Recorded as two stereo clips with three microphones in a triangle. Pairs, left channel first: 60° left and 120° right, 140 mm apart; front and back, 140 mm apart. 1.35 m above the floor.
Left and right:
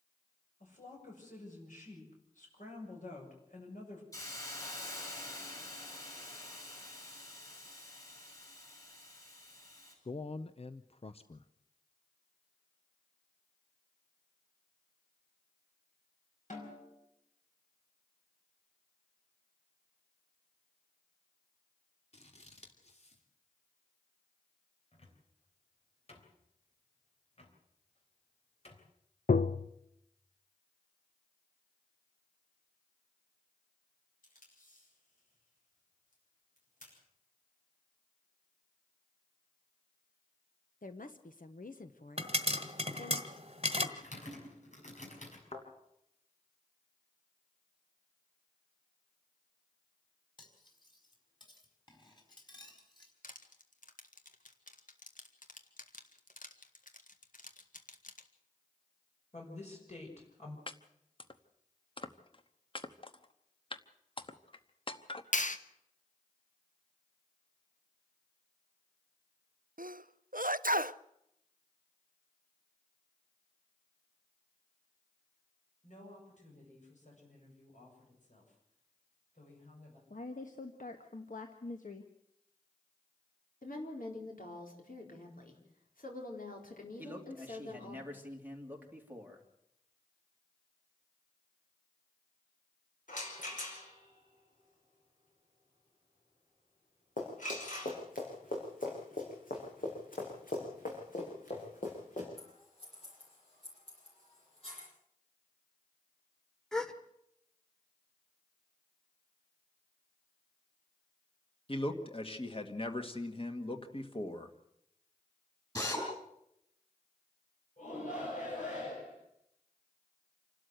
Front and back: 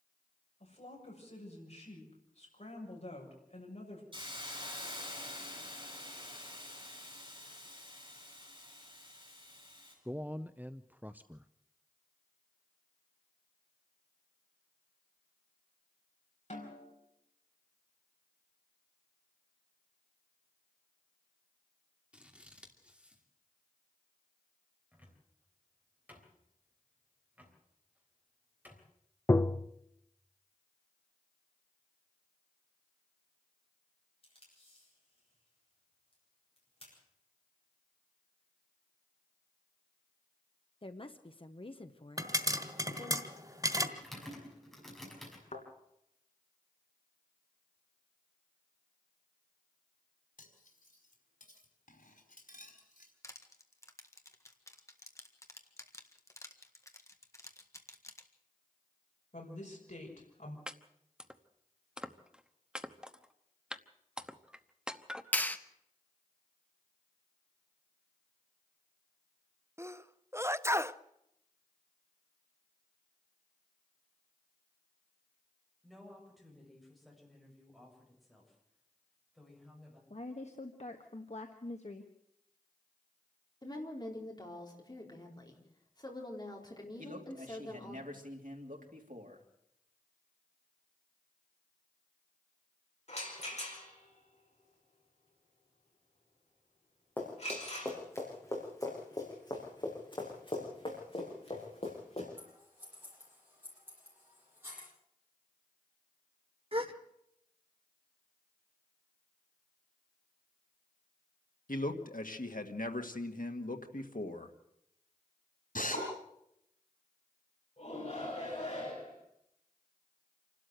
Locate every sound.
0.6 s a woman speaking: 35° left, 7.5 m
4.1 s a hiss: 125° left, 7.5 m
10.1 s a man speaking: 100° left, 0.6 m
16.5 s a snare drum: 35° left, 5 m
22.1 s scissors: 100° left, 2.5 m
24.9 s a cupboard door: 100° left, 3.5 m
29.3 s tapping: 70° left, 0.7 m
34.2 s tape being pulled: 45° left, 8.5 m
40.8 s a woman speaking: 50° left, 1.0 m
42.2 s a pop: 130° right, 1.6 m
44.0 s typing on a keyboard: 90° left, 6 m
45.5 s a thud: 25° left, 3.5 m
50.4 s cutlery clinking: 5° left, 5 m
53.2 s crushing: 70° left, 1.6 m
59.3 s a woman speaking: 25° left, 5.5 m
60.7 s chopping: 100° left, 1.0 m
65.3 s a clap: 80° left, 1.0 m
69.8 s a sneeze: 110° right, 0.6 m
75.8 s a woman speaking: 90° left, 8 m
80.1 s a woman speaking: 40° left, 1.4 m
83.6 s a woman speaking: 60° left, 4 m
87.0 s a man speaking: 165° left, 3 m
93.1 s a rattle: 40° left, 5 m
97.2 s running footsteps: 80° left, 6 m; by 102.3 s 40° left, 7 m
102.4 s scissors: 105° left, 9 m
106.7 s a gasp: 145° left, 1.4 m
111.7 s a man speaking: 10° left, 1.7 m
115.8 s a drill: 5° right, 6.5 m
117.8 s a shout: 45° left, 9 m